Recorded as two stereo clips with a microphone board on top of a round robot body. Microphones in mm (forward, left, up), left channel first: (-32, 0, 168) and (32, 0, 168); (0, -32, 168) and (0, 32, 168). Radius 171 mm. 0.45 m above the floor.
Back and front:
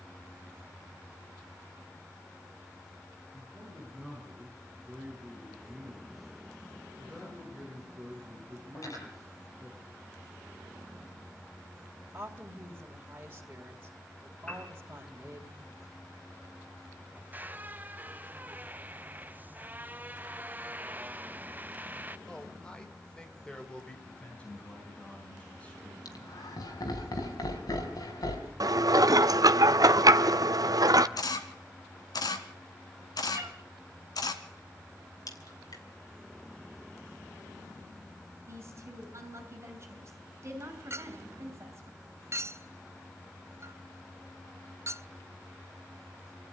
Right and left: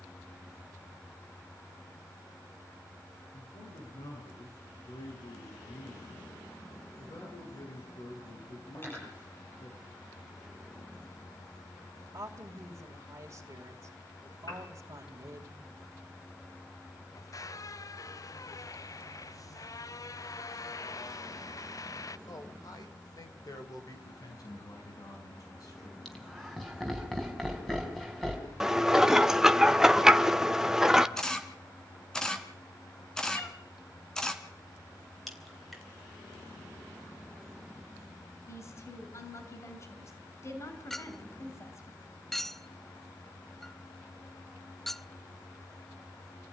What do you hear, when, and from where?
3.3 s a man speaking: 85° right, 7.5 m
8.8 s cutlery clinking: 145° right, 10 m
12.1 s a woman speaking: 60° left, 3 m
14.5 s a piano: 110° right, 5.5 m
17.1 s a squeak: 60° right, 0.7 m
22.3 s a man speaking: 105° right, 3.5 m
24.1 s a man speaking: 110° right, 5 m
26.1 s laughter: 175° right, 5 m
28.6 s dishes clattering: 10° left, 1.0 m
31.2 s a camera shutter: 170° right, 2.0 m
33.3 s a cat meowing: 40° right, 3 m
35.3 s a crack: straight behind, 4 m
38.5 s a woman speaking: 45° right, 5 m
40.9 s a clink: 5° right, 0.9 m